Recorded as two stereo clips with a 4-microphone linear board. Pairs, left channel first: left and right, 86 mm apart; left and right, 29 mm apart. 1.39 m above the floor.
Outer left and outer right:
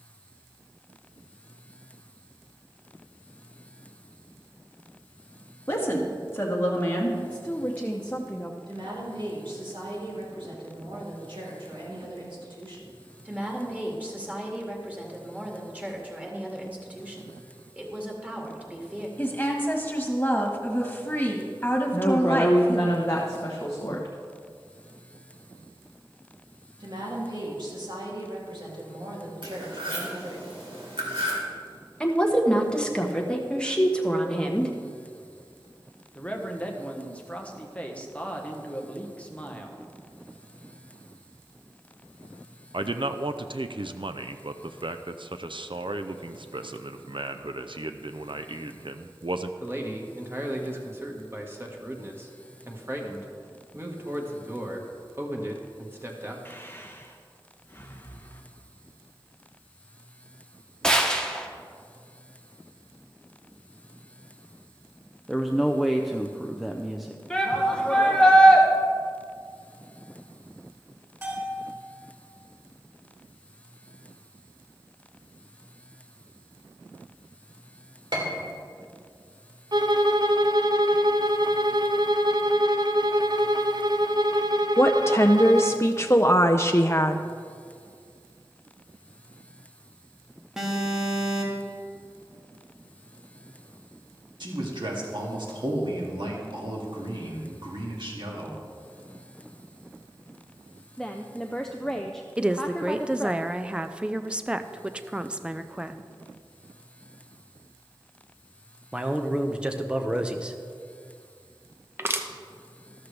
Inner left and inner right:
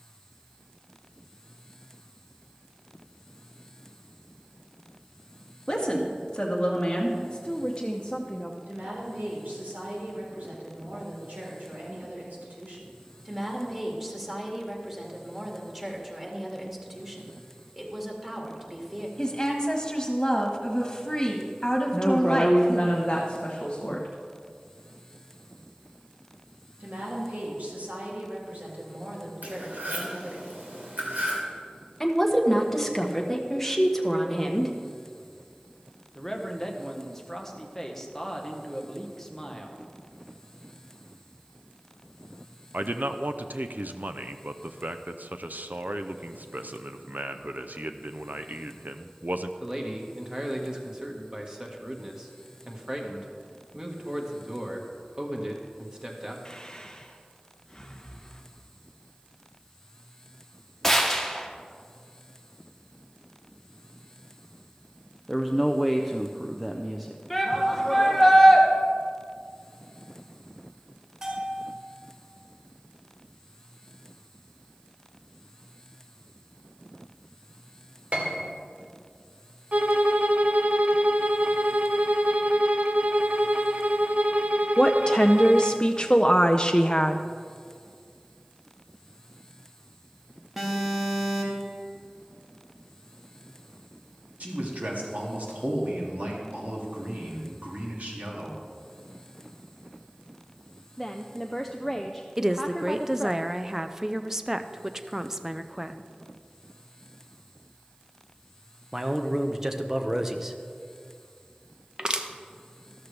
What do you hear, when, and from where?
5.7 s a woman speaking: 30° left (ahead or behind), 2 m
7.2 s a woman speaking: 15° left (ahead or behind), 0.8 m
8.7 s a woman speaking: 80° right, 4 m
13.2 s a woman speaking: 15° right (ahead or behind), 2 m
19.2 s a woman speaking: 15° left (ahead or behind), 1.4 m
21.9 s a woman speaking: 35° left (ahead or behind), 1.0 m
26.8 s a woman speaking: 60° right (ahead or behind), 3 m
29.4 s cutlery clinking: 80° right, 3 m
32.0 s a woman speaking: 10° left (ahead or behind), 1.3 m
36.1 s a man speaking: 15° left (ahead or behind), 1.3 m
42.7 s a man speaking: 70° right (ahead or behind), 0.5 m
49.6 s a man speaking: 30° right (ahead or behind), 1.6 m
56.5 s breathing: 25° left (ahead or behind), 0.9 m
60.8 s a gunshot: 10° left (ahead or behind), 1.0 m
65.3 s a man speaking: centre (ahead or behind), 0.6 m
67.3 s a shout: 10° left (ahead or behind), 1.8 m
71.2 s a bell: 30° right (ahead or behind), 5.5 m
78.1 s a piano: 60° right (ahead or behind), 2.0 m
79.7 s a violin: 50° right (ahead or behind), 0.5 m
84.8 s a woman speaking: 30° left (ahead or behind), 0.5 m
90.6 s an alarm: 5° right (ahead or behind), 1.9 m
94.4 s a man speaking: 70° right (ahead or behind), 2.5 m
101.0 s a woman speaking: 5° left (ahead or behind), 0.6 m
102.4 s a woman speaking: 10° right (ahead or behind), 0.5 m
108.9 s a man speaking: 10° right (ahead or behind), 0.9 m
112.0 s crushing: 25° right (ahead or behind), 0.7 m